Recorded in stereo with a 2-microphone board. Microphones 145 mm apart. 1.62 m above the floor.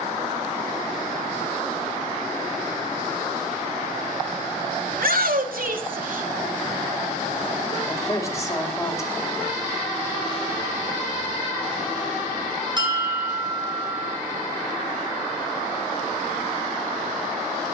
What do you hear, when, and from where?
4.9 s a shout: 80° right, 2.5 m; by 6.3 s 70° right (ahead or behind), 3.5 m
7.9 s a woman speaking: 20° left (ahead or behind), 4.5 m
12.8 s a bell: 30° right (ahead or behind), 5 m